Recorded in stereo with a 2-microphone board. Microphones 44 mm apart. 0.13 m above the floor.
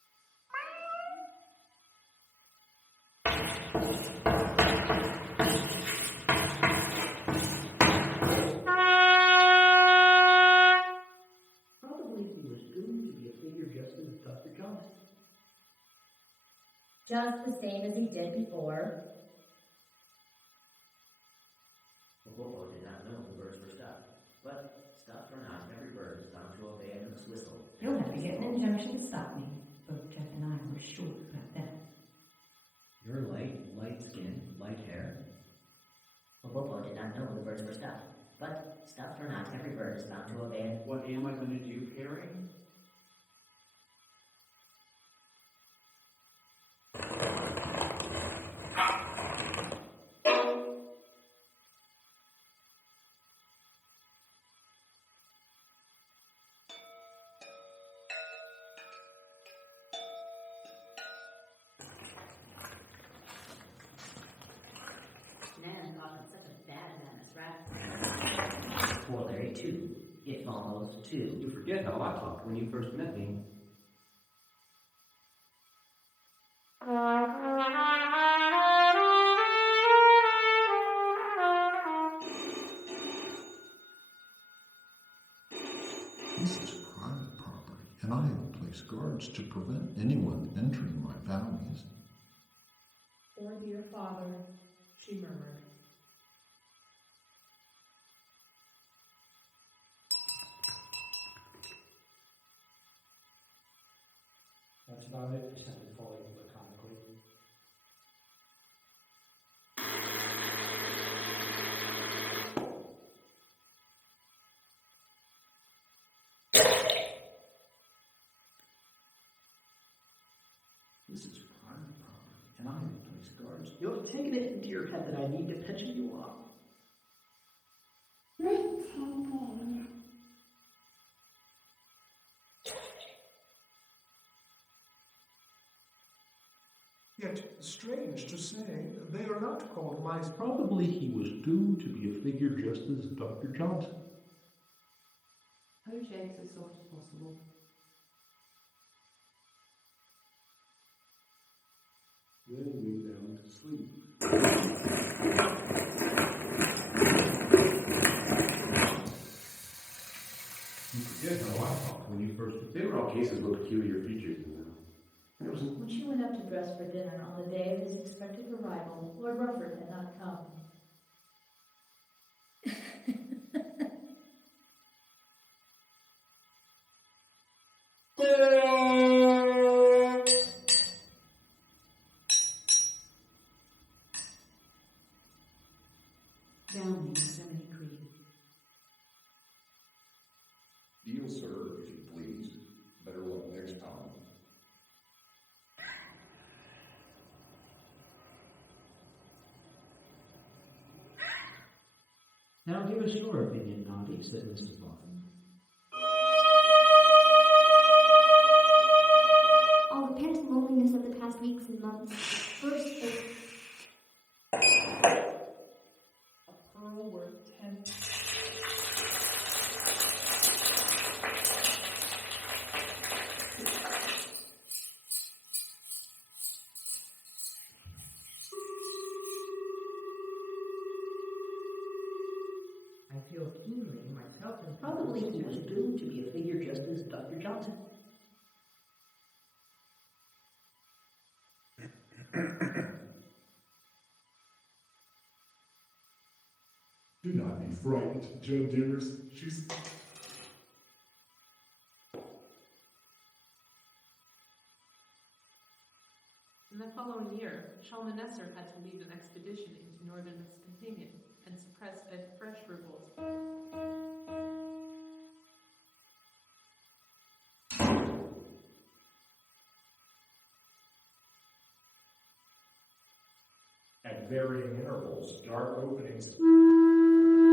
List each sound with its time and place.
0.5 s a cat meowing: 25° right (ahead or behind), 0.7 m
3.2 s writing: 30° right (ahead or behind), 2.5 m
8.7 s a trumpet: 40° right (ahead or behind), 0.5 m
11.8 s a man speaking: 35° left (ahead or behind), 1.5 m
17.1 s a woman speaking: 40° right (ahead or behind), 1.8 m
22.2 s a man speaking: centre (ahead or behind), 2.5 m
27.8 s a woman speaking: 45° right (ahead or behind), 2 m
33.0 s a man speaking: 15° left (ahead or behind), 2.0 m
36.4 s a man speaking: 5° left (ahead or behind), 3 m
40.9 s a woman speaking: 30° left (ahead or behind), 3 m
46.9 s crumpling: 65° left (ahead or behind), 0.6 m
48.8 s a dog barking: 35° right (ahead or behind), 3 m
50.2 s a violin: 45° left (ahead or behind), 3 m
56.7 s a chime: 10° left (ahead or behind), 1.6 m
61.8 s footsteps: 65° left (ahead or behind), 1.5 m; by 65.5 s 50° right (ahead or behind), 1.8 m
65.6 s a woman speaking: 40° left (ahead or behind), 2.5 m
67.7 s footsteps: 65° left (ahead or behind), 1.5 m; by 69.0 s 15° left (ahead or behind), 0.8 m
69.1 s a man speaking: 15° left (ahead or behind), 1.7 m
71.4 s a man speaking: 25° right (ahead or behind), 2.0 m
76.8 s a trumpet: 25° left (ahead or behind), 0.7 m
82.2 s a phone ringing: 60° left (ahead or behind), 2 m
86.4 s a man speaking: centre (ahead or behind), 1.1 m
93.4 s a woman speaking: 50° right (ahead or behind), 1.5 m
100.1 s a bell: 45° left (ahead or behind), 0.6 m
104.9 s a man speaking: 15° left (ahead or behind), 3 m
109.8 s a buzzer: 30° left (ahead or behind), 1.0 m
112.6 s a splash: 25° right (ahead or behind), 0.6 m
116.5 s a splash: 35° left (ahead or behind), 1.2 m
121.1 s a man speaking: 5° right (ahead or behind), 2.5 m
123.8 s a man speaking: 25° left (ahead or behind), 1.3 m
128.4 s a child speaking: 25° right (ahead or behind), 1.5 m
132.6 s a splash: 30° right (ahead or behind), 3 m
137.2 s a man speaking: 5° right (ahead or behind), 1.6 m
140.4 s a man speaking: 15° left (ahead or behind), 1.1 m
145.8 s a woman speaking: 30° left (ahead or behind), 1.4 m
152.5 s a man speaking: 25° right (ahead or behind), 1.5 m
154.2 s a rattle: 60° left (ahead or behind), 0.5 m
159.1 s singing: 10° left (ahead or behind), 0.6 m
160.9 s a man speaking: 40° left (ahead or behind), 1.5 m
162.7 s a man speaking: centre (ahead or behind), 1.2 m
165.8 s a woman speaking: 15° left (ahead or behind), 3 m
172.6 s a giggle: 10° right (ahead or behind), 0.7 m
178.2 s a shout: 25° right (ahead or behind), 3 m
180.3 s tapping: 45° right (ahead or behind), 2.5 m
186.7 s a woman speaking: 5° left (ahead or behind), 1.7 m
191.0 s a man speaking: centre (ahead or behind), 2.5 m
195.8 s a bird: 75° right (ahead or behind), 0.6 m
202.7 s a man speaking: 25° left (ahead or behind), 1.7 m
205.9 s a violin: 45° left (ahead or behind), 1.7 m
209.9 s a woman speaking: 15° right (ahead or behind), 1.3 m
212.1 s laughter: 10° left (ahead or behind), 1.1 m
214.5 s a sliding door: 60° left (ahead or behind), 0.8 m
216.5 s a woman speaking: 25° right (ahead or behind), 2.5 m
217.8 s frying: 35° right (ahead or behind), 3 m
224.3 s scissors: 50° left (ahead or behind), 2.5 m
228.5 s a ringtone: 70° left (ahead or behind), 1.8 m
233.1 s a man speaking: 40° right (ahead or behind), 1.8 m
234.8 s a man speaking: 15° right (ahead or behind), 1.8 m
241.8 s throat clearing: 65° right (ahead or behind), 0.5 m
247.2 s a man speaking: 5° left (ahead or behind), 2.5 m
249.7 s a dropped coin: 15° right (ahead or behind), 2.5 m
252.1 s a splash: 35° left (ahead or behind), 1.3 m
256.7 s a woman speaking: 20° right (ahead or behind), 1.1 m
263.2 s a piano: 20° left (ahead or behind), 1.3 m
267.7 s a door slam: 50° right (ahead or behind), 1.8 m
274.0 s a man speaking: 5° left (ahead or behind), 3 m
276.4 s a flute: 15° right (ahead or behind), 0.7 m